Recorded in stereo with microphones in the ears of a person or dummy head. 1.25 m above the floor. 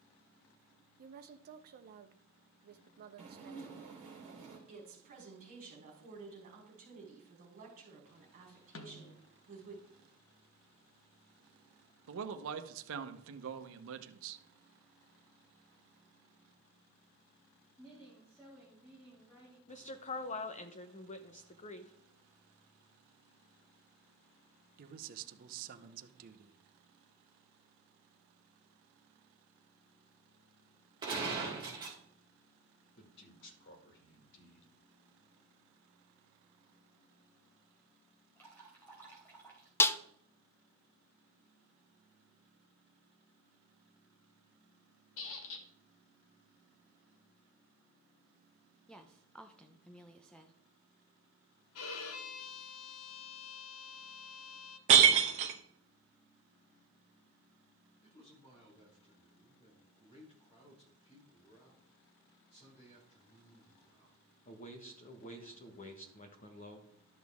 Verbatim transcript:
You mustn't talk so loud, whispered Mother Spencer. Its presentation afforded an opportunity for the lecture upon affectation with which... The well of life is found in Fingalian legends. Knitting, sewing, reading, writing... Mister Carlyle entered and witnessed the grief. Irresistible summons of duty. The Duke's property, indeed. Yes, often, Amelia said. It was a mild afternoon, and great crowds of people were out. Sunday afternoon crowd. A waste, a waste, a waste, my Twemlow.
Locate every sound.
1.0 s a woman speaking: 50° right (ahead or behind), 0.8 m
3.2 s dishes clattering: 40° right (ahead or behind), 3 m
4.7 s a woman speaking: 45° right (ahead or behind), 3.5 m
8.8 s a snare drum: 65° left (ahead or behind), 0.9 m
12.1 s a man speaking: 65° right (ahead or behind), 1.0 m
17.8 s a woman speaking: 5° left (ahead or behind), 2.5 m
19.7 s a woman speaking: 35° left (ahead or behind), 0.9 m
24.8 s a man speaking: 45° right (ahead or behind), 0.8 m
31.0 s a gunshot: 25° right (ahead or behind), 2.5 m
33.0 s a man speaking: 65° left (ahead or behind), 2 m
38.4 s dripping: 10° left (ahead or behind), 3 m
39.8 s a snare drum: 10° left (ahead or behind), 0.6 m
45.2 s a squeak: 70° left (ahead or behind), 0.8 m
48.9 s a woman speaking: 5° left (ahead or behind), 0.6 m
51.8 s a violin: 80° left, 0.8 m
54.9 s breaking glass: 30° right (ahead or behind), 0.6 m
58.0 s a man speaking: 30° left (ahead or behind), 4 m
64.5 s a man speaking: 40° left (ahead or behind), 1.5 m